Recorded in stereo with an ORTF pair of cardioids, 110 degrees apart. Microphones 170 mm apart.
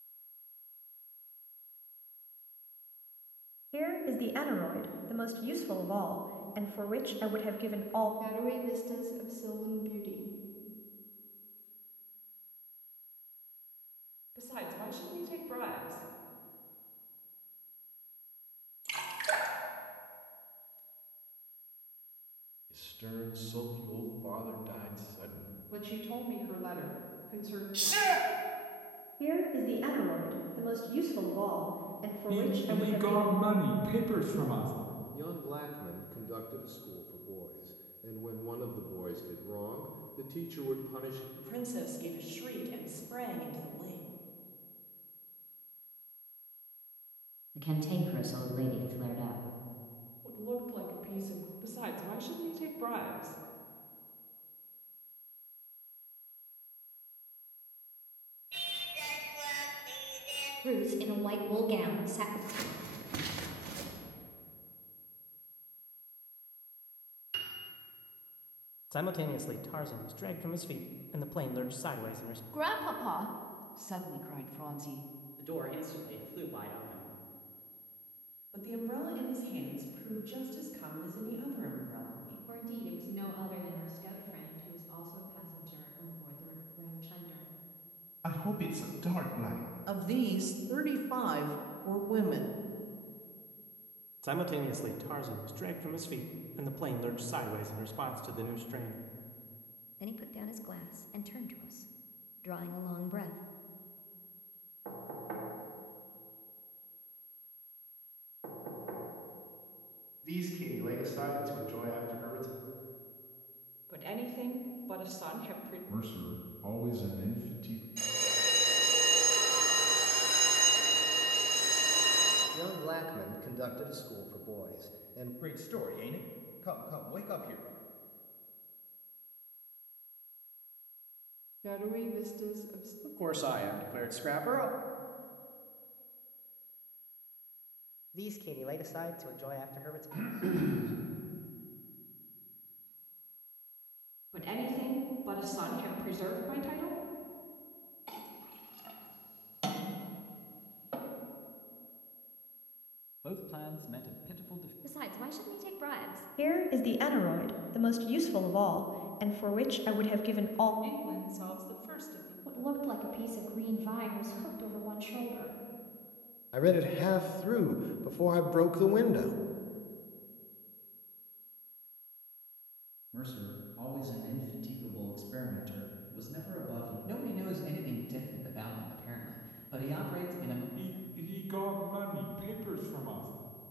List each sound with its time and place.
3.7 s a woman speaking: 10° right, 0.8 m
8.2 s a woman speaking: 45° right, 1.5 m
14.3 s a woman speaking: 45° right, 2.0 m
18.9 s dripping: 55° right, 1.5 m
22.7 s a man speaking: 40° right, 1.3 m
25.7 s a woman speaking: 50° right, 1.1 m
27.7 s a shout: 25° right, 1.3 m
29.2 s a woman speaking: 50° right, 1.0 m
32.3 s a man speaking: 30° right, 1.7 m
35.1 s a man speaking: 25° right, 0.7 m
41.4 s a woman speaking: 60° right, 1.7 m
47.5 s a woman speaking: 30° right, 1.5 m
50.2 s a woman speaking: 55° right, 2.0 m
51.6 s a woman speaking: 40° right, 0.8 m
58.5 s singing: 40° right, 1.4 m
60.6 s a woman speaking: 40° right, 1.4 m
62.4 s scissors: 65° right, 1.0 m
67.3 s a piano: 60° right, 1.9 m
68.9 s a man speaking: 25° left, 0.5 m
72.5 s a woman speaking: 5° right, 0.8 m
75.4 s a man speaking: 55° right, 1.8 m
78.5 s a woman speaking: 50° right, 2 m
82.5 s a woman speaking: 60° right, 1.6 m
88.2 s a man speaking: 5° right, 0.8 m
89.9 s a woman speaking: 70° right, 0.9 m
94.2 s a man speaking: 35° right, 0.8 m
100.0 s a woman speaking: 55° left, 0.6 m
104.8 s knocking: 70° right, 1.6 m
110.2 s a man speaking: 65° right, 2 m
113.9 s a woman speaking: 35° right, 1.0 m
115.9 s a man speaking: 15° right, 1.0 m
118.0 s a bell: 50° right, 1.5 m
122.5 s a man speaking: 20° right, 0.9 m
125.4 s a man speaking: 60° left, 0.6 m
131.6 s a woman speaking: 45° right, 0.7 m
133.0 s a man speaking: 45° right, 0.7 m
138.1 s a man speaking: 20° left, 0.5 m
140.1 s throat clearing: 45° right, 1.5 m
144.3 s a woman speaking: 35° right, 1.9 m
148.1 s a clink: 35° right, 1.3 m
153.2 s a man speaking: 10° left, 0.7 m
154.8 s a woman speaking: 65° right, 0.8 m
156.4 s a woman speaking: 40° left, 0.6 m
160.8 s a woman speaking: 35° right, 1.2 m
162.4 s a woman speaking: 40° right, 1.7 m
166.5 s a man speaking: 60° left, 0.5 m
173.1 s a man speaking: 35° right, 2 m
177.1 s a man speaking: 25° right, 1.1 m
180.8 s a man speaking: 40° right, 1.7 m